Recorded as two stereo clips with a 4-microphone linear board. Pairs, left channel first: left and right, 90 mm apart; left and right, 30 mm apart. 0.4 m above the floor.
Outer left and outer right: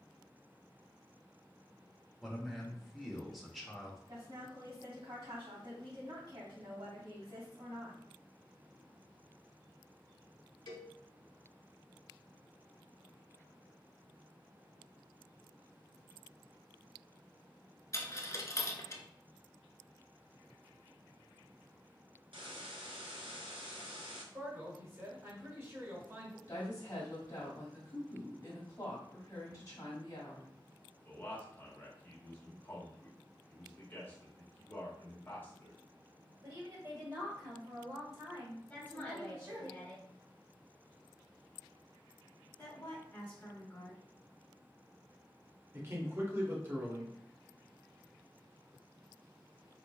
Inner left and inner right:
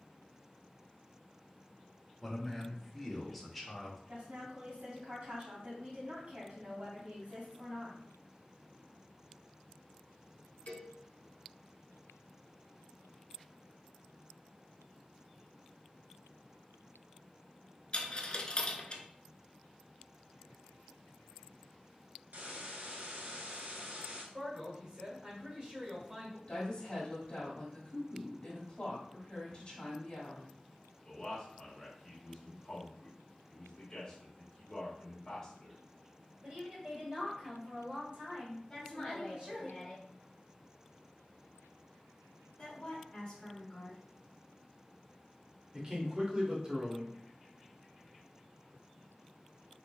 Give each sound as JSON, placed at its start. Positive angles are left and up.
{"t": 2.2, "sound": "a man speaking", "side_deg": 0, "distance_m": 0.8}
{"t": 4.1, "sound": "a woman speaking", "side_deg": -50, "distance_m": 1.8}
{"t": 10.7, "sound": "a cowbell", "side_deg": 55, "distance_m": 0.8}
{"t": 17.9, "sound": "a dropped coin", "side_deg": 35, "distance_m": 0.5}
{"t": 22.3, "sound": "a hiss", "side_deg": -80, "distance_m": 0.9}
{"t": 24.3, "sound": "a man speaking", "side_deg": -35, "distance_m": 1.6}
{"t": 26.5, "sound": "a woman speaking", "side_deg": 35, "distance_m": 1.6}
{"t": 31.1, "sound": "a man speaking", "side_deg": 20, "distance_m": 1.2}
{"t": 36.4, "sound": "a woman speaking", "side_deg": -40, "distance_m": 1.8}
{"t": 38.7, "sound": "a woman speaking", "side_deg": 15, "distance_m": 1.3}
{"t": 42.6, "sound": "a woman speaking", "side_deg": 20, "distance_m": 1.1}
{"t": 45.7, "sound": "a man speaking", "side_deg": -30, "distance_m": 1.0}